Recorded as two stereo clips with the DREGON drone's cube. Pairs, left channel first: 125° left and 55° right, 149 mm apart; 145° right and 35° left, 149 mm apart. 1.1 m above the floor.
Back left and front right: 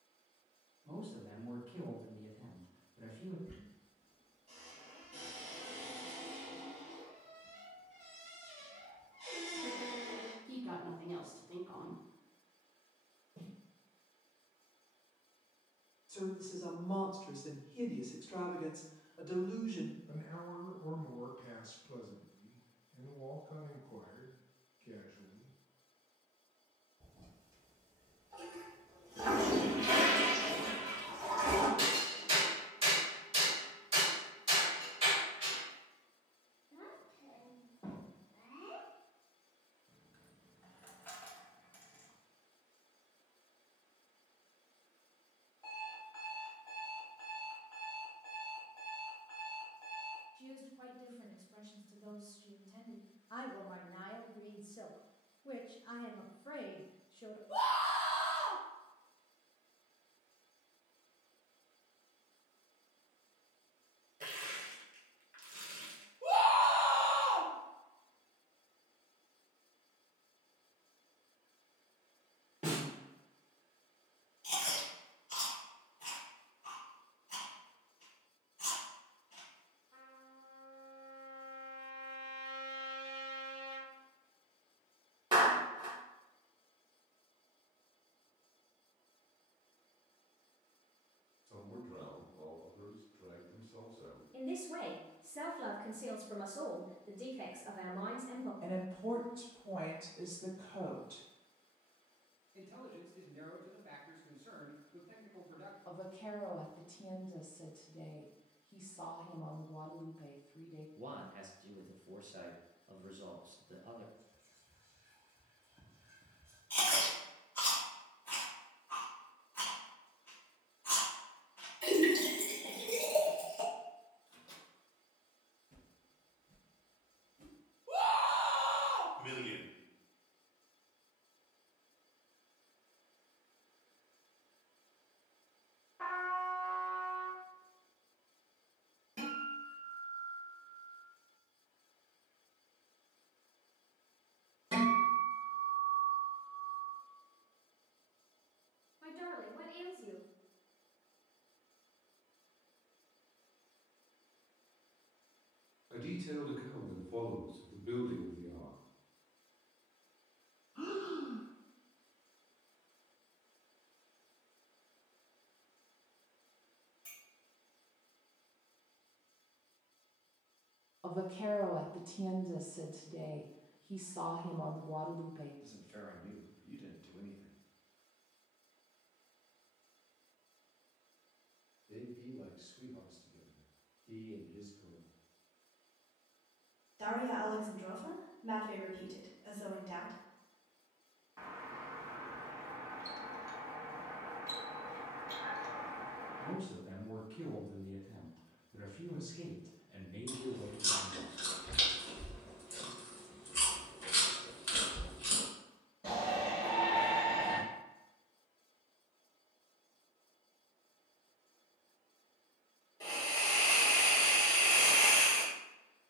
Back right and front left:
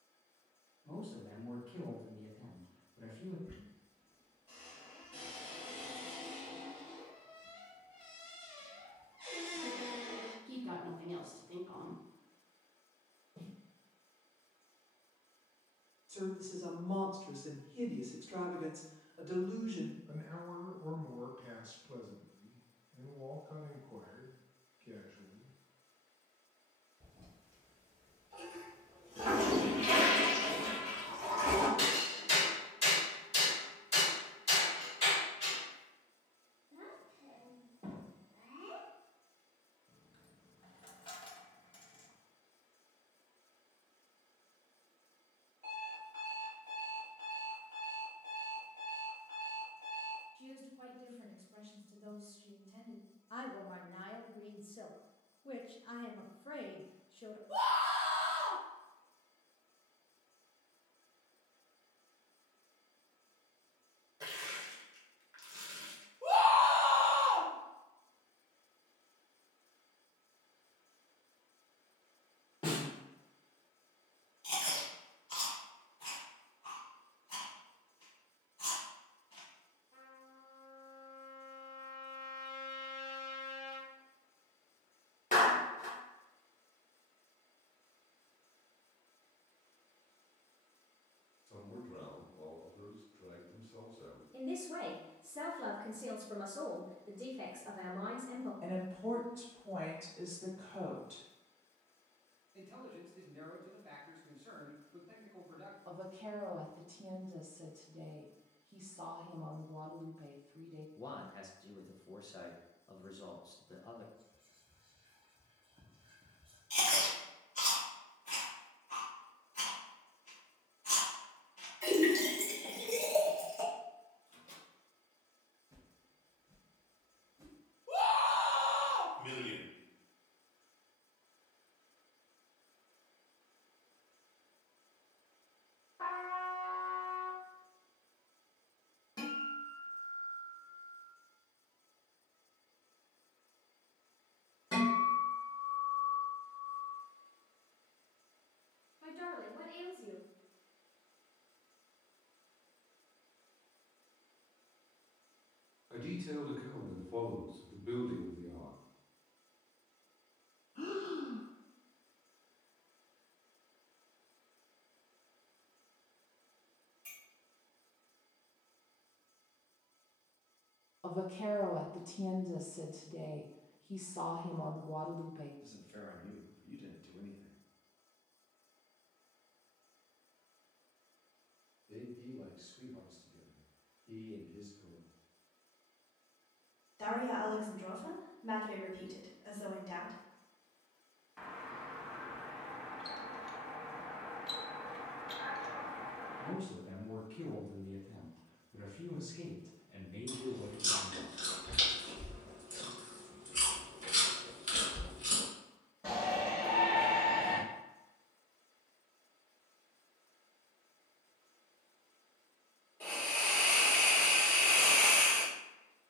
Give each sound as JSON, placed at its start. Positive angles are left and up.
{"t": 0.8, "sound": "a man speaking", "azimuth_deg": -105, "distance_m": 1.6}
{"t": 3.5, "sound": "a squeak", "azimuth_deg": -35, "distance_m": 1.6}
{"t": 10.4, "sound": "a woman speaking", "azimuth_deg": 5, "distance_m": 0.8}
{"t": 13.4, "sound": "footsteps", "azimuth_deg": -50, "distance_m": 1.8}
{"t": 16.1, "sound": "a woman speaking", "azimuth_deg": 70, "distance_m": 1.1}
{"t": 20.1, "sound": "a man speaking", "azimuth_deg": 110, "distance_m": 0.7}
{"t": 27.0, "sound": "a toilet flushing", "azimuth_deg": 5, "distance_m": 1.0}
{"t": 31.8, "sound": "hammering", "azimuth_deg": -100, "distance_m": 1.7}
{"t": 36.7, "sound": "a child speaking", "azimuth_deg": 65, "distance_m": 0.8}
{"t": 39.9, "sound": "a dropped coin", "azimuth_deg": -165, "distance_m": 0.5}
{"t": 45.6, "sound": "an alarm clock", "azimuth_deg": 60, "distance_m": 1.0}
{"t": 50.4, "sound": "a woman speaking", "azimuth_deg": 5, "distance_m": 0.7}
{"t": 53.3, "sound": "a woman speaking", "azimuth_deg": 175, "distance_m": 0.5}
{"t": 57.5, "sound": "a scream", "azimuth_deg": 80, "distance_m": 1.0}
{"t": 64.2, "sound": "crushing", "azimuth_deg": -30, "distance_m": 0.7}
{"t": 66.2, "sound": "a scream", "azimuth_deg": -40, "distance_m": 1.3}
{"t": 72.6, "sound": "a snare drum", "azimuth_deg": -90, "distance_m": 1.2}
{"t": 74.4, "sound": "chewing", "azimuth_deg": 160, "distance_m": 1.1}
{"t": 79.9, "sound": "a trumpet", "azimuth_deg": -100, "distance_m": 2.0}
{"t": 85.3, "sound": "a clap", "azimuth_deg": -115, "distance_m": 1.1}
{"t": 91.5, "sound": "a man speaking", "azimuth_deg": -100, "distance_m": 1.8}
{"t": 94.3, "sound": "a man speaking", "azimuth_deg": -35, "distance_m": 1.5}
{"t": 98.6, "sound": "a woman speaking", "azimuth_deg": -45, "distance_m": 0.9}
{"t": 102.5, "sound": "a man speaking", "azimuth_deg": -50, "distance_m": 1.8}
{"t": 105.8, "sound": "a woman speaking", "azimuth_deg": 70, "distance_m": 0.5}
{"t": 111.0, "sound": "a man speaking", "azimuth_deg": -80, "distance_m": 0.5}
{"t": 114.1, "sound": "whispering", "azimuth_deg": 10, "distance_m": 0.7}
{"t": 116.7, "sound": "chewing", "azimuth_deg": -160, "distance_m": 0.9}
{"t": 121.8, "sound": "a splash", "azimuth_deg": -20, "distance_m": 0.7}
{"t": 124.3, "sound": "a microwave", "azimuth_deg": -175, "distance_m": 0.8}
{"t": 125.7, "sound": "a whoosh", "azimuth_deg": -35, "distance_m": 0.5}
{"t": 127.9, "sound": "a scream", "azimuth_deg": -105, "distance_m": 0.7}
{"t": 129.2, "sound": "a man speaking", "azimuth_deg": -155, "distance_m": 1.0}
{"t": 136.0, "sound": "a trumpet", "azimuth_deg": -160, "distance_m": 0.6}
{"t": 139.2, "sound": "a guitar", "azimuth_deg": -85, "distance_m": 0.8}
{"t": 144.7, "sound": "a guitar", "azimuth_deg": -95, "distance_m": 1.2}
{"t": 149.0, "sound": "a woman speaking", "azimuth_deg": -160, "distance_m": 0.9}
{"t": 155.9, "sound": "a man speaking", "azimuth_deg": -45, "distance_m": 1.2}
{"t": 160.8, "sound": "breathing", "azimuth_deg": -155, "distance_m": 1.4}
{"t": 167.1, "sound": "a clink", "azimuth_deg": -170, "distance_m": 1.0}
{"t": 171.0, "sound": "a woman speaking", "azimuth_deg": -110, "distance_m": 0.5}
{"t": 175.6, "sound": "a man speaking", "azimuth_deg": -150, "distance_m": 1.1}
{"t": 181.9, "sound": "a man speaking", "azimuth_deg": -100, "distance_m": 1.5}
{"t": 187.0, "sound": "a woman speaking", "azimuth_deg": -85, "distance_m": 1.4}
{"t": 191.4, "sound": "a doorbell", "azimuth_deg": -50, "distance_m": 0.5}
{"t": 196.4, "sound": "a man speaking", "azimuth_deg": -100, "distance_m": 2.0}
{"t": 200.3, "sound": "chewing", "azimuth_deg": 50, "distance_m": 0.9}
{"t": 206.0, "sound": "a shout", "azimuth_deg": -40, "distance_m": 1.4}
{"t": 213.0, "sound": "a hiss", "azimuth_deg": 155, "distance_m": 0.8}